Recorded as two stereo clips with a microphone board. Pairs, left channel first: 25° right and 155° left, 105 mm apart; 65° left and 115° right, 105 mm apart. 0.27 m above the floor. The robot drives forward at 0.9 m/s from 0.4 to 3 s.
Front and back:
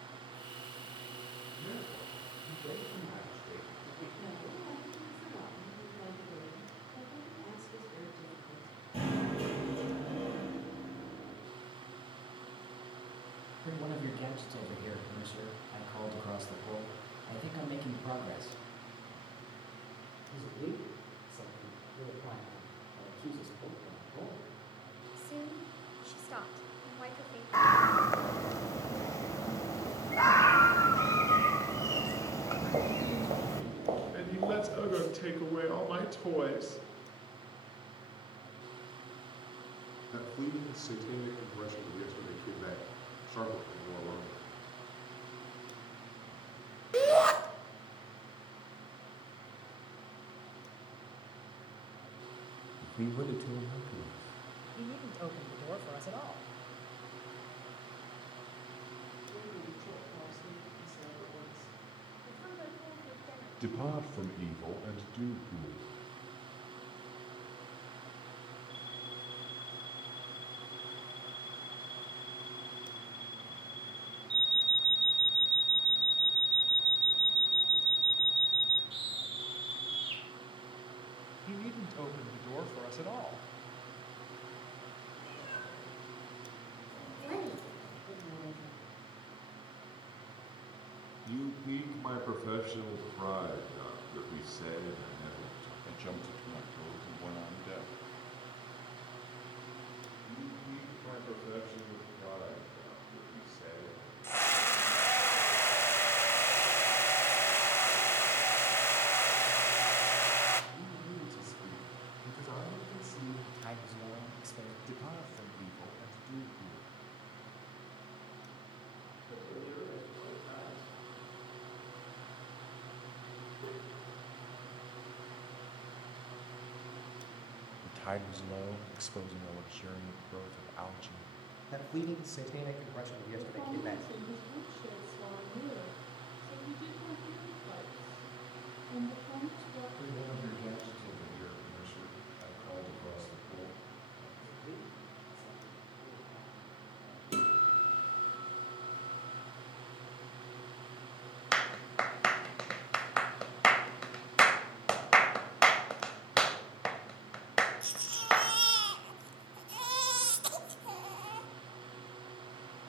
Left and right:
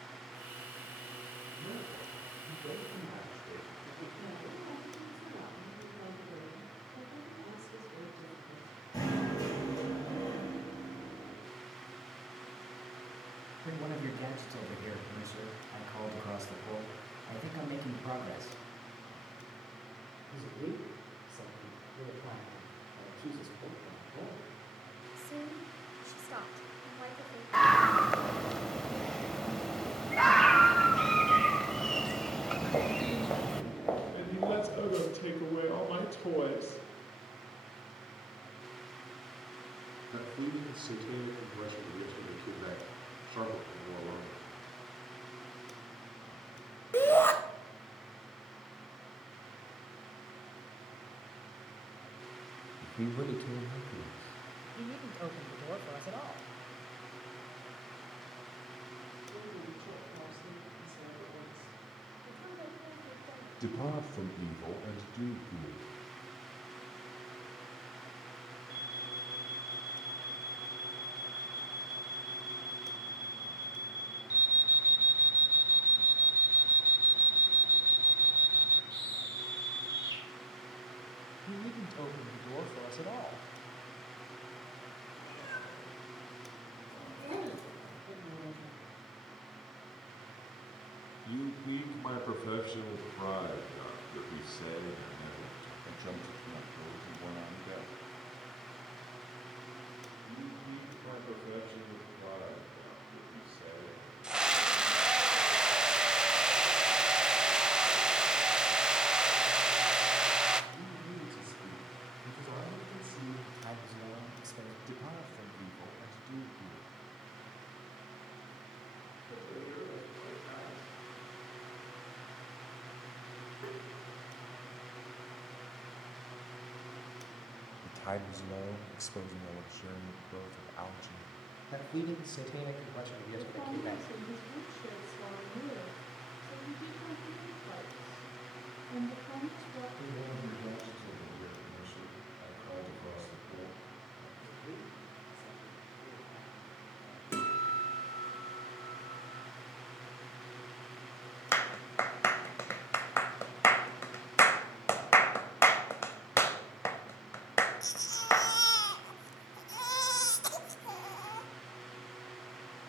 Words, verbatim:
One of your gadgets over here, Mercer. I called across the pole. I think I'm making progress. Is it you? Something really fine. Uh, Jesus, pole. Oh. Soon, she stopped and wiped her face. And he lets Ugo take away all my toys. That fleeting satanic impression reached me to Quebec. Charlotte and more alone. We would have told him please. He needn't open the door for us at all. Depart from evil and do good. He needn't open the door for us at all. You piqued my professional pride, Doctor, he said, and never I jumped into my clothes and went on deck. You piqued my professional pride, Doctor, he said. Depart from evil and do good. The tide was low, exposing a luxuriant growth of algae. That fleeting satanic impression of yesterday came back. And the promise was one of your gadgets over here, Mercer. I called across the pool.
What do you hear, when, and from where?
1.6 s a man speaking: 150° right, 5 m; by 4.1 s 155° right, 6 m
4.2 s a woman speaking: 115° right, 8 m
8.9 s knocking: 125° left, 6.5 m
13.6 s a man speaking: 165° right, 2.5 m
20.3 s a man speaking: 160° right, 9 m
25.2 s a woman speaking: 125° right, 1.3 m
27.5 s a scream: 15° right, 1.1 m
32.6 s footsteps: 125° left, 1.5 m; by 35.1 s 155° left, 3 m
34.1 s a man speaking: 70° left, 2.5 m
40.1 s a man speaking: 75° right, 2.5 m
46.9 s a shout: 45° left, 1.2 m
52.8 s a man speaking: 10° left, 1.4 m
54.8 s a man speaking: 170° right, 0.9 m
59.2 s a woman speaking: 145° right, 7.5 m
62.2 s a woman speaking: 130° right, 1.6 m
63.6 s a man speaking: 80° left, 1.1 m
68.7 s an alarm: 55° left, 1.7 m
74.3 s an alarm: straight behind, 1.6 m
78.9 s a scream: 165° right, 7 m
81.5 s a man speaking: 55° left, 1.3 m
85.2 s a cat meowing: 15° left, 2.5 m
87.2 s a woman speaking: 125° right, 6 m
91.2 s a man speaking: 110° left, 2.5 m
95.8 s a man speaking: 100° right, 1.5 m
100.2 s a man speaking: 140° right, 4.5 m
104.2 s a scream: 40° right, 1.1 m
110.7 s a man speaking: 80° right, 3 m
113.5 s a man speaking: 120° right, 1.7 m
114.9 s a man speaking: 150° right, 1.4 m
119.3 s a man speaking: 25° left, 3.5 m
123.6 s tapping: 175° right, 1.8 m
127.8 s a man speaking: 85° left, 1.0 m
131.7 s a man speaking: 35° left, 2.0 m
133.4 s a woman speaking: 130° left, 4 m
140.0 s a man speaking: 105° right, 6.5 m
144.4 s a man speaking: 135° left, 6.5 m
147.3 s a guitar: 135° left, 2.5 m
151.5 s a clap: 45° left, 1.0 m
157.8 s a baby crying: 125° left, 0.7 m